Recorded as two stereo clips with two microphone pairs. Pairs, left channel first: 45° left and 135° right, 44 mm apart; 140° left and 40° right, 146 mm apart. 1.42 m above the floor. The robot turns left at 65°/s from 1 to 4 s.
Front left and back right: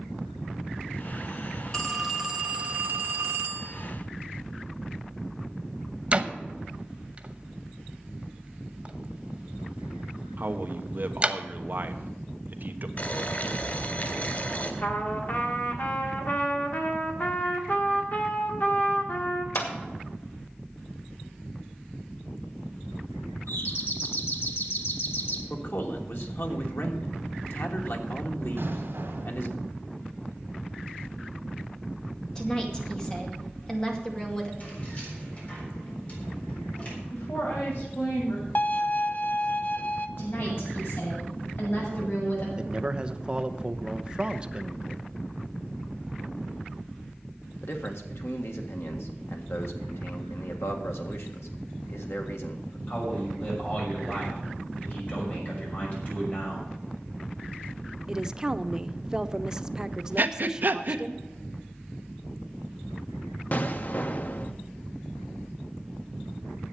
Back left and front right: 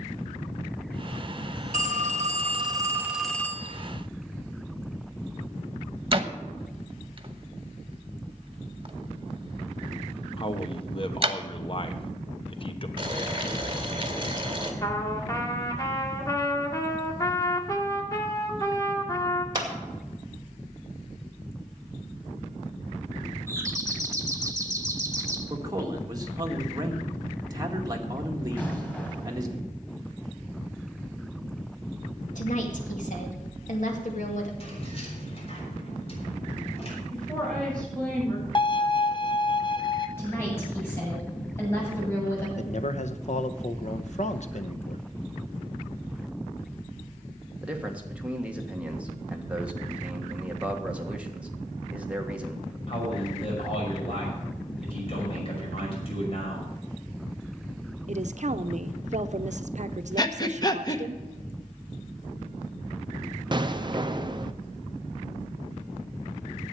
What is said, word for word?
How will you live all your life if you don't? For Colin was hung with rain, tattered like autumn leaves, and his... Tonight, he said, and left the room with a... Before I explain your... Tonight, he said, and left the room with a... It never has a fall of full-grown frogs been reported. The difference between these opinions and those contained in the above resolutions is their reason. How will you live all your life if you don't make up your mind to do it now? It is calumny fell from Missus Packard's lips as she watched him.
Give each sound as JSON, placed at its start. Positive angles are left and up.
{"t": 1.7, "sound": "a phone ringing", "azimuth_deg": -30, "distance_m": 1.2}
{"t": 6.1, "sound": "a door slam", "azimuth_deg": -80, "distance_m": 0.9}
{"t": 10.4, "sound": "a man speaking", "azimuth_deg": -170, "distance_m": 1.0}
{"t": 13.0, "sound": "boiling", "azimuth_deg": 10, "distance_m": 1.9}
{"t": 14.8, "sound": "a trumpet", "azimuth_deg": 80, "distance_m": 1.8}
{"t": 19.6, "sound": "a clap", "azimuth_deg": 20, "distance_m": 2.0}
{"t": 23.5, "sound": "a doorbell", "azimuth_deg": 30, "distance_m": 1.7}
{"t": 25.5, "sound": "a man speaking", "azimuth_deg": 25, "distance_m": 1.8}
{"t": 28.6, "sound": "an explosion", "azimuth_deg": -140, "distance_m": 2.5}
{"t": 32.4, "sound": "a woman speaking", "azimuth_deg": 120, "distance_m": 2.5}
{"t": 34.6, "sound": "keys jangling", "azimuth_deg": 100, "distance_m": 3.5}
{"t": 37.1, "sound": "a woman speaking", "azimuth_deg": 60, "distance_m": 7.5}
{"t": 38.5, "sound": "a violin", "azimuth_deg": 85, "distance_m": 0.7}
{"t": 40.2, "sound": "a woman speaking", "azimuth_deg": 70, "distance_m": 8.0}
{"t": 42.6, "sound": "a man speaking", "azimuth_deg": 165, "distance_m": 0.8}
{"t": 47.6, "sound": "a man speaking", "azimuth_deg": 45, "distance_m": 1.6}
{"t": 52.9, "sound": "a man speaking", "azimuth_deg": 95, "distance_m": 5.5}
{"t": 58.1, "sound": "a woman speaking", "azimuth_deg": -65, "distance_m": 0.6}
{"t": 60.2, "sound": "breathing", "azimuth_deg": -165, "distance_m": 0.8}
{"t": 63.5, "sound": "an explosion", "azimuth_deg": 10, "distance_m": 0.6}